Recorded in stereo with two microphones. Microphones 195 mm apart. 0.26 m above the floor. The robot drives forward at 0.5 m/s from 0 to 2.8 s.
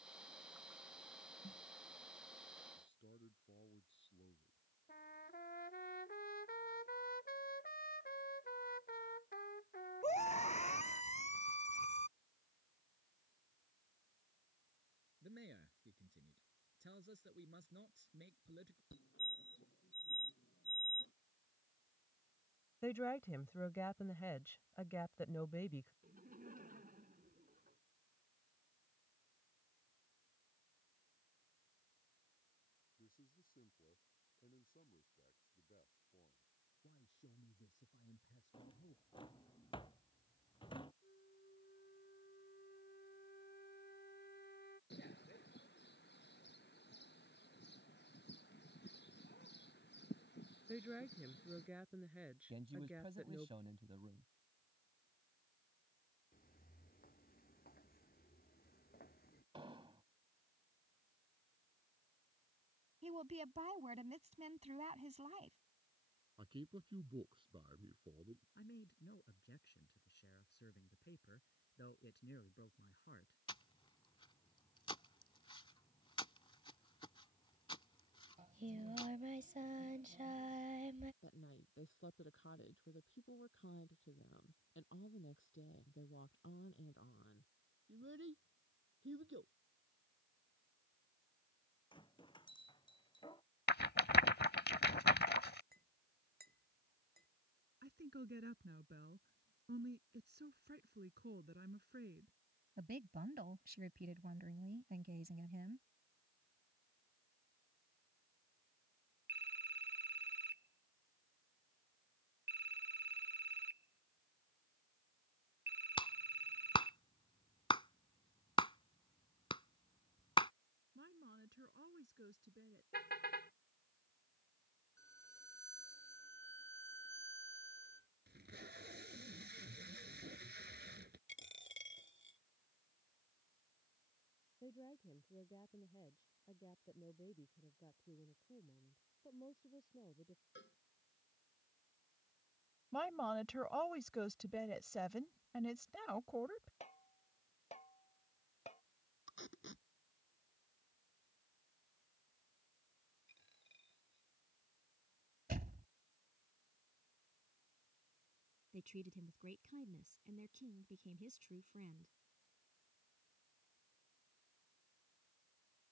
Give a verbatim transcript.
Started forward slowly. The mayor, he continued, tells us that we must not make political... They dragged him through a gap in the hedge, a gap that no baby could... This is the simplest, and in some respects, the best form. Why show me this if I am past all hope? They dragged him through a gap in the hedge. Genji was presently no... shown into the room. He will be a byword amidst men throughout his life. I keep a few books by me for them. I made no objection to the sheriff serving the paper, though it nearly broke my heart. You are my sunshine. My that night, they slept at a cottage where the people were kind to them, and all the next day, they walked on and on. You ready? Here we go. I think I'll get up now, Belle. Only it's so frightfully cold that I'm afraid. A big bundle, she repeated wonderingly and gazing at him. My monitor always goes to bed at... They dragged him through a gap in the hedge, a gap that no baby could have got through in a cool moment. But most of us know the difference. My monitor always goes to bed at seven, and it's now quarter... They treated him with great kindness, and their king became his true friend.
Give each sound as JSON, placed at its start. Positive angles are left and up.
{"t": 1.4, "sound": "a snare drum", "side_deg": 55}
{"t": 2.8, "sound": "a man speaking", "side_deg": 65}
{"t": 4.9, "sound": "a trumpet", "side_deg": 45}
{"t": 10.0, "sound": "a scream", "side_deg": 35}
{"t": 15.2, "sound": "a man speaking", "side_deg": -65}
{"t": 18.9, "sound": "a fire alarm", "side_deg": 80}
{"t": 22.8, "sound": "a woman speaking", "side_deg": 10}
{"t": 26.0, "sound": "laughter", "side_deg": -45}
{"t": 33.0, "sound": "a man speaking", "side_deg": 45}
{"t": 36.8, "sound": "a man speaking", "side_deg": 70}
{"t": 38.5, "sound": "a drawer", "side_deg": 25}
{"t": 41.0, "sound": "a flute", "side_deg": 50}
{"t": 44.9, "sound": "a bird", "side_deg": 60}
{"t": 50.7, "sound": "a woman speaking", "side_deg": -5}
{"t": 52.5, "sound": "a man speaking", "side_deg": -30}
{"t": 56.3, "sound": "footsteps", "side_deg": 45}
{"t": 59.5, "sound": "an explosion", "side_deg": -25}
{"t": 63.0, "sound": "a woman speaking", "side_deg": -35}
{"t": 66.4, "sound": "a man speaking", "side_deg": -25}
{"t": 68.5, "sound": "a man speaking", "side_deg": 60}
{"t": 73.5, "sound": "breathing", "side_deg": 25}
{"t": 78.4, "sound": "singing", "side_deg": -40}
{"t": 81.2, "sound": "a woman speaking", "side_deg": 85}
{"t": 87.9, "sound": "a child speaking", "side_deg": -75}
{"t": 91.9, "sound": "a bell", "side_deg": 25}
{"t": 93.7, "sound": "a rattle", "side_deg": 55}
{"t": 95.7, "sound": "a clink", "side_deg": -50}
{"t": 97.8, "sound": "a woman speaking", "side_deg": -60}
{"t": 102.8, "sound": "a woman speaking", "side_deg": -50}
{"t": 109.3, "sound": "a phone ringing", "side_deg": -65}
{"t": 116.0, "sound": "a clap", "side_deg": 25}
{"t": 121.0, "sound": "a woman speaking", "side_deg": -70}
{"t": 122.9, "sound": "a car horn", "side_deg": 50}
{"t": 125.0, "sound": "a violin", "side_deg": -65}
{"t": 128.3, "sound": "tape being pulled", "side_deg": -55}
{"t": 131.3, "sound": "a dropped coin", "side_deg": 70}
{"t": 134.6, "sound": "a woman speaking", "side_deg": 20}
{"t": 140.6, "sound": "a cowbell", "side_deg": 65}
{"t": 142.9, "sound": "a woman speaking", "side_deg": 0}
{"t": 146.8, "sound": "tapping", "side_deg": 35}
{"t": 149.3, "sound": "tape being pulled", "side_deg": 70}
{"t": 153.3, "sound": "a dropped coin", "side_deg": 70}
{"t": 155.5, "sound": "a door slam", "side_deg": -45}
{"t": 158.7, "sound": "a woman speaking", "side_deg": -40}